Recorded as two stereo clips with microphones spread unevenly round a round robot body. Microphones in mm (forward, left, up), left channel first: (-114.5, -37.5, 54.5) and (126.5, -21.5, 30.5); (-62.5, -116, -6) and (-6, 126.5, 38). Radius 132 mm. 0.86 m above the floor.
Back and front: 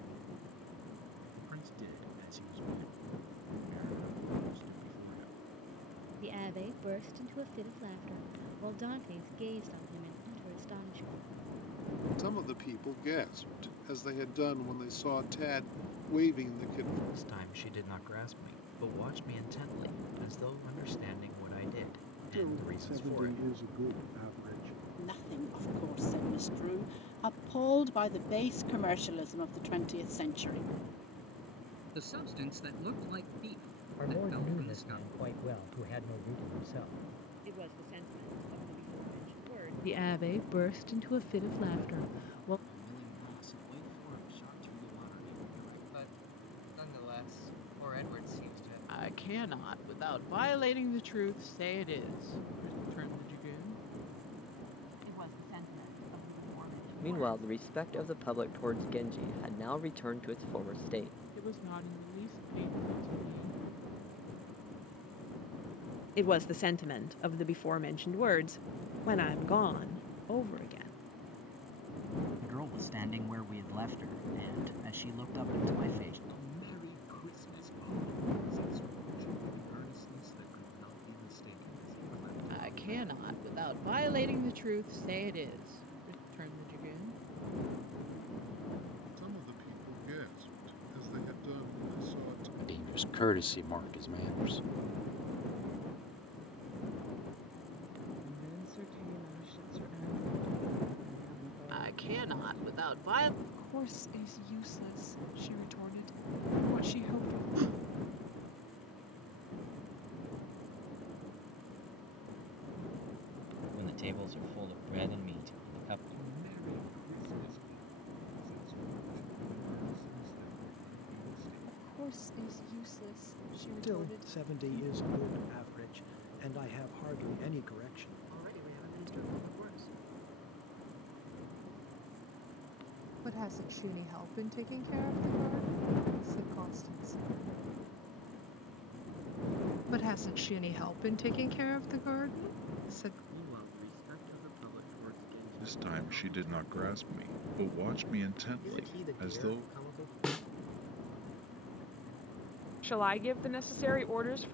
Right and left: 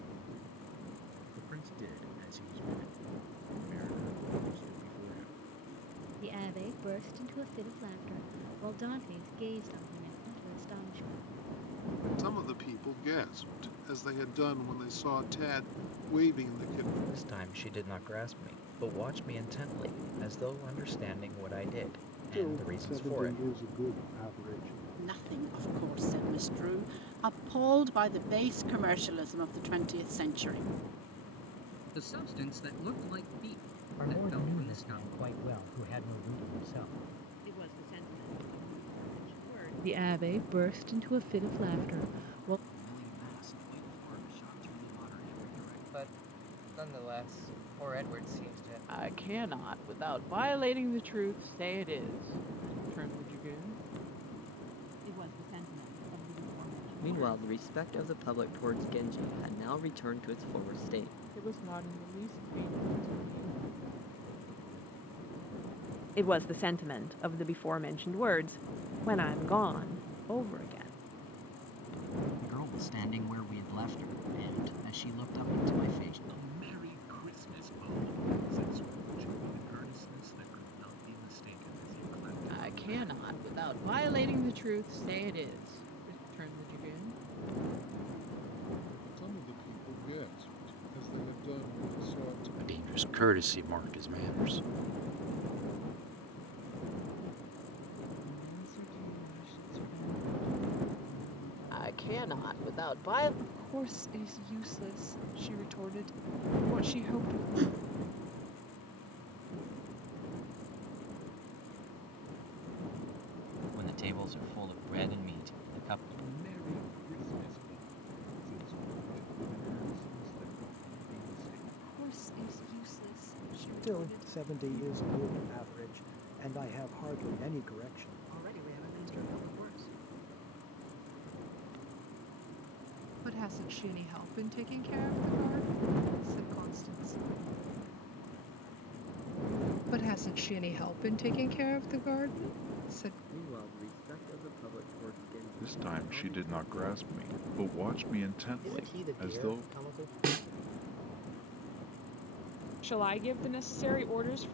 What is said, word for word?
The prince did as he was bidden, and Peregrine stood before him. The abbé burst into a fit of laughter, while Dantès gazed on him in eager astonishment. Some of the people gasped, as they had done when they saw Tad waving in the canoe. This time she did not grasp me, but watched me intently, as though understanding what I did, and the reasons for it. Is a good average. Nothing, of course, said Miss Drew, appalled by the base commercialism of the twentieth century. The substance that looked like beef. Our Lord knew this man quite well, who had no reading himself. It was the sentiment of the before-mentioned word. The abbé burst into a fit of laughter, while a million mass of white forms shot through the water in every direction. But, nonetheless, poor Edward seems to... I cannot, without violating the truth, say it is. What turn would you do? It was the sentiment of the before-mentioned. Meanwhile, the respect of the public towards Genji had now returned to its former state. It was not in the least painful to me. It was the sentiment of the before-mentioned words, when I'm gone, over again. The girl was standing where we had left her, and as she looked up into my face, "A Merry Christmas, all," said Scrooge, with an earnestness that could not be mistaken as he reflected. I cannot, without violating the truth, say it is. Returned the dragoon. Some of the people gasped, as they had done when they saw it. Dangerous courtesy marked his manners. I cannot, without violence. Of course it is useless, she retorted. What she hoped was. When the tables are full of bread and meat, and the cup. A Merry Christmas, said Scrooge, with an earnestness that could not be mistaken. Of course it is useless, she retorted. Still, seventy is a good average, and I have hardly any correction. Already we have a Minister of Public Works. But hasn't she any help in taking care of the poor? Said Constance. But hasn't she any help in taking care of the garden? Said. Meanwhile, the respect of the public towards Genji. This time she did not grasp me, but watched me intently, as though. Shall I give the necessary orders for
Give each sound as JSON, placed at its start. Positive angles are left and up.
{"t": 1.4, "sound": "a man speaking", "azimuth_deg": 20}
{"t": 6.2, "sound": "a woman speaking", "azimuth_deg": 20}
{"t": 12.2, "sound": "a man speaking", "azimuth_deg": -120}
{"t": 17.1, "sound": "a man speaking", "azimuth_deg": 170}
{"t": 22.3, "sound": "a man speaking", "azimuth_deg": -20}
{"t": 25.0, "sound": "a woman speaking", "azimuth_deg": 115}
{"t": 31.9, "sound": "a man speaking", "azimuth_deg": -45}
{"t": 34.0, "sound": "a man speaking", "azimuth_deg": -135}
{"t": 37.5, "sound": "a woman speaking", "azimuth_deg": -55}
{"t": 39.8, "sound": "a woman speaking", "azimuth_deg": 135}
{"t": 42.7, "sound": "a man speaking", "azimuth_deg": -110}
{"t": 45.9, "sound": "a man speaking", "azimuth_deg": 160}
{"t": 48.9, "sound": "a woman speaking", "azimuth_deg": 170}
{"t": 55.0, "sound": "a woman speaking", "azimuth_deg": 10}
{"t": 57.0, "sound": "a man speaking", "azimuth_deg": -90}
{"t": 61.4, "sound": "a woman speaking", "azimuth_deg": -170}
{"t": 66.2, "sound": "a woman speaking", "azimuth_deg": -155}
{"t": 72.4, "sound": "a man speaking", "azimuth_deg": -80}
{"t": 76.3, "sound": "a man speaking", "azimuth_deg": 110}
{"t": 82.5, "sound": "a woman speaking", "azimuth_deg": 30}
{"t": 89.2, "sound": "a man speaking", "azimuth_deg": -30}
{"t": 92.6, "sound": "a man speaking", "azimuth_deg": 110}
{"t": 98.2, "sound": "a woman speaking", "azimuth_deg": -85}
{"t": 101.7, "sound": "a woman speaking", "azimuth_deg": -25}
{"t": 103.4, "sound": "a woman speaking", "azimuth_deg": 165}
{"t": 107.5, "sound": "a whoosh", "azimuth_deg": 25}
{"t": 113.8, "sound": "a man speaking", "azimuth_deg": 65}
{"t": 116.1, "sound": "a man speaking", "azimuth_deg": -15}
{"t": 121.7, "sound": "a woman speaking", "azimuth_deg": -100}
{"t": 123.8, "sound": "a man speaking", "azimuth_deg": -170}
{"t": 128.3, "sound": "a man speaking", "azimuth_deg": 40}
{"t": 133.2, "sound": "a woman speaking", "azimuth_deg": 70}
{"t": 139.9, "sound": "a woman speaking", "azimuth_deg": -145}
{"t": 143.3, "sound": "a man speaking", "azimuth_deg": -20}
{"t": 145.6, "sound": "a man speaking", "azimuth_deg": -15}
{"t": 148.6, "sound": "a man speaking", "azimuth_deg": 135}
{"t": 150.2, "sound": "a snare drum", "azimuth_deg": 105}
{"t": 152.8, "sound": "a woman speaking", "azimuth_deg": -90}